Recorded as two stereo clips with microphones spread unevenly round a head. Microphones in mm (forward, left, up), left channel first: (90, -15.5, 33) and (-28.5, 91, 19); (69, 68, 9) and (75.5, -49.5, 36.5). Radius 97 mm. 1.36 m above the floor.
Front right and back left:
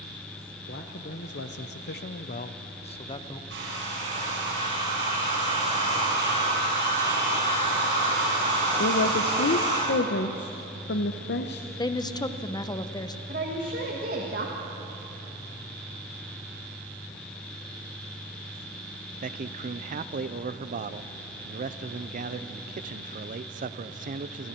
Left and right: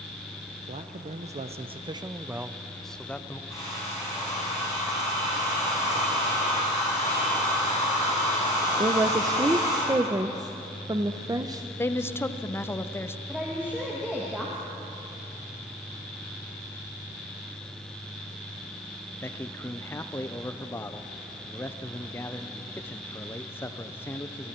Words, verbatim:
Black lagoons when insufficiently well, so that the There was a sweet fragrance from the fresh. They mistook the metal of theirs. But are you sure it did, Doc? Becky crooned happily over her bottle, and the rest of them gathered in the kitchen for a late supper of sandwiches and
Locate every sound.
0.7 s a man speaking: 75° right, 1.0 m; by 3.4 s 25° left, 1.1 m
3.5 s a hair dryer: 170° left, 8.5 m
8.8 s a woman speaking: 30° right, 0.9 m
11.8 s a woman speaking: 25° left, 1.2 m
13.3 s a woman speaking: 175° right, 1.7 m
19.2 s a man speaking: 155° left, 0.7 m